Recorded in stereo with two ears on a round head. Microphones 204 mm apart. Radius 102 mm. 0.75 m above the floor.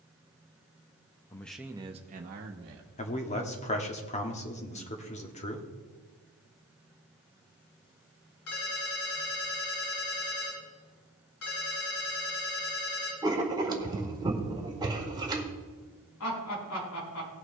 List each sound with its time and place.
1.3 s a man speaking: 15° left (ahead or behind), 0.7 m; by 2.9 s 55° right (ahead or behind), 1.3 m
3.0 s a man speaking: 30° left (ahead or behind), 1.6 m
8.5 s a ringtone: 75° left (ahead or behind), 5.5 m
13.2 s writing: 20° right (ahead or behind), 1.7 m
16.2 s laughter: 70° left (ahead or behind), 5.5 m